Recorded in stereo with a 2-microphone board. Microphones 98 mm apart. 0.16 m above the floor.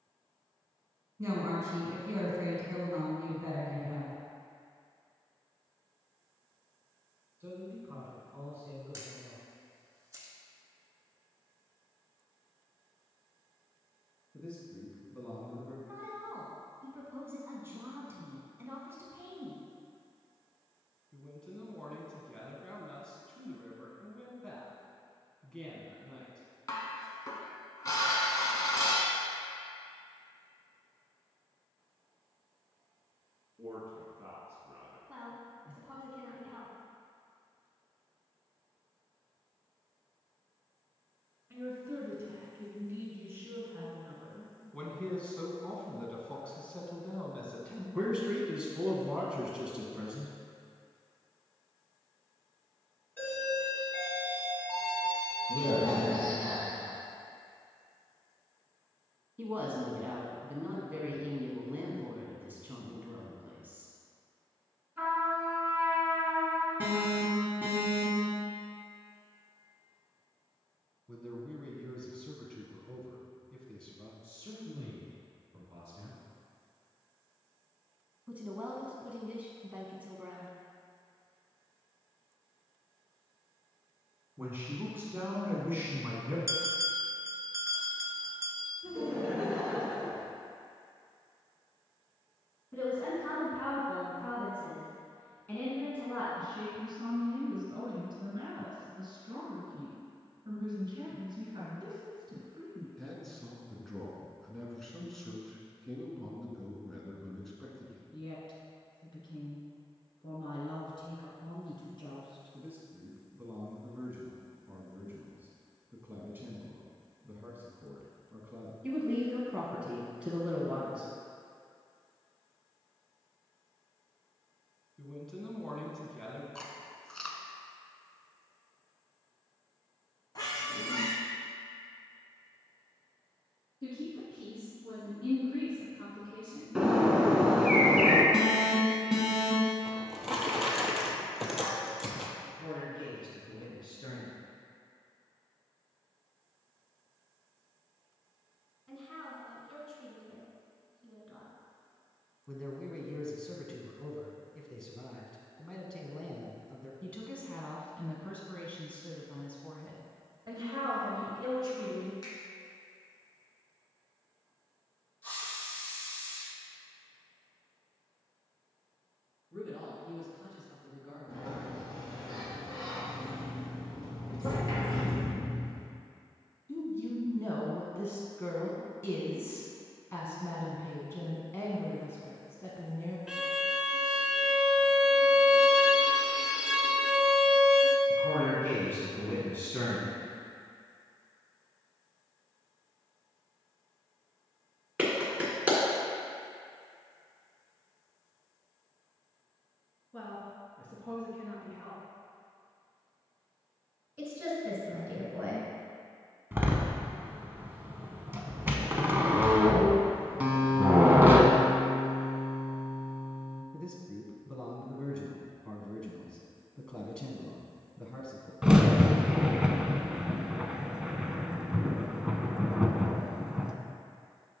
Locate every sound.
1.2 s a woman speaking: 30° right (ahead or behind), 1.8 m
7.4 s a man speaking: 25° right (ahead or behind), 1.8 m
8.9 s a camera shutter: 35° right (ahead or behind), 1.0 m
14.3 s a man speaking: 10° left (ahead or behind), 1.6 m
15.8 s a woman speaking: 25° right (ahead or behind), 1.2 m
21.1 s a man speaking: 10° left (ahead or behind), 1.2 m
26.7 s dishes clattering: 35° left (ahead or behind), 0.9 m
33.6 s a man speaking: 30° right (ahead or behind), 1.2 m
35.1 s a woman speaking: 15° right (ahead or behind), 1.7 m
41.5 s a woman speaking: 20° right (ahead or behind), 1.8 m
44.7 s a man speaking: 15° left (ahead or behind), 1.1 m
48.0 s a man speaking: 10° right (ahead or behind), 1.2 m
53.2 s a doorbell: 20° left (ahead or behind), 2 m
59.4 s a woman speaking: 20° right (ahead or behind), 1.1 m
65.0 s a trumpet: 20° right (ahead or behind), 2.0 m
66.8 s an alarm: 20° right (ahead or behind), 1.5 m
71.1 s a man speaking: 10° left (ahead or behind), 1.1 m
74.2 s a man speaking: 30° right (ahead or behind), 1.5 m
78.3 s a woman speaking: 15° right (ahead or behind), 1.1 m
84.4 s a man speaking: 20° right (ahead or behind), 1.4 m
86.5 s a bell: 30° right (ahead or behind), 0.7 m
88.8 s laughter: 10° right (ahead or behind), 1.7 m
92.7 s a woman speaking: 20° left (ahead or behind), 1.6 m
96.4 s a woman speaking: 50° right (ahead or behind), 2 m
103.0 s a man speaking: 5° left (ahead or behind), 1.4 m
108.1 s a woman speaking: 55° left (ahead or behind), 1.8 m
112.5 s a man speaking: 20° right (ahead or behind), 1.1 m
118.8 s a woman speaking: 10° right (ahead or behind), 1.1 m
125.0 s a man speaking: 5° left (ahead or behind), 1.1 m
126.5 s chewing: 10° left (ahead or behind), 0.8 m
130.3 s a squeak: 40° left (ahead or behind), 0.9 m
133.8 s a woman speaking: 55° left (ahead or behind), 1.7 m
136.8 s a bird: 10° right (ahead or behind), 0.8 m
138.3 s an alarm: 5° right (ahead or behind), 1.3 m
139.8 s a drawer: centre (ahead or behind), 1.0 m
142.5 s a man speaking: 50° left (ahead or behind), 2 m
148.9 s a woman speaking: centre (ahead or behind), 2 m
152.5 s a man speaking: 5° left (ahead or behind), 1.0 m
157.0 s a woman speaking: 15° left (ahead or behind), 1.2 m
160.5 s a woman speaking: 45° right (ahead or behind), 1.9 m
162.2 s a finger snap: 40° left (ahead or behind), 1.6 m
165.2 s a hiss: 15° left (ahead or behind), 1.4 m
169.5 s a man speaking: 30° left (ahead or behind), 1.8 m
171.3 s a sliding door: 45° left (ahead or behind), 1.8 m
176.7 s a woman speaking: 25° left (ahead or behind), 1.2 m
183.3 s a violin: 5° right (ahead or behind), 0.6 m
188.1 s a man speaking: 20° left (ahead or behind), 1.3 m
195.0 s a clap: 15° right (ahead or behind), 1.5 m
200.1 s a woman speaking: 15° left (ahead or behind), 1.7 m
204.2 s a woman speaking: 15° right (ahead or behind), 1.9 m
206.5 s a door slam: 20° right (ahead or behind), 0.7 m
210.4 s a guitar: 15° right (ahead or behind), 0.6 m
213.7 s a man speaking: 10° left (ahead or behind), 1.0 m
218.6 s a crack: 10° right (ahead or behind), 0.5 m